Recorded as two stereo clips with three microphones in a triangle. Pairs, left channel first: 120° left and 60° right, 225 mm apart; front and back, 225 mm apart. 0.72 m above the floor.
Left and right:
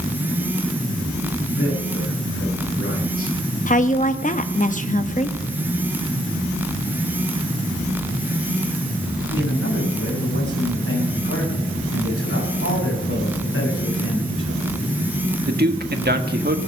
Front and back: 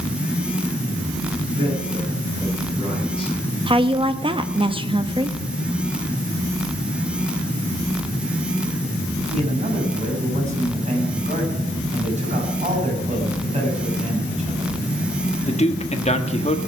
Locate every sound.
1.5 s a man speaking: 110° left, 9 m
3.7 s a woman speaking: 130° left, 0.8 m
9.3 s a man speaking: 120° left, 6 m
15.4 s a man speaking: 45° right, 1.3 m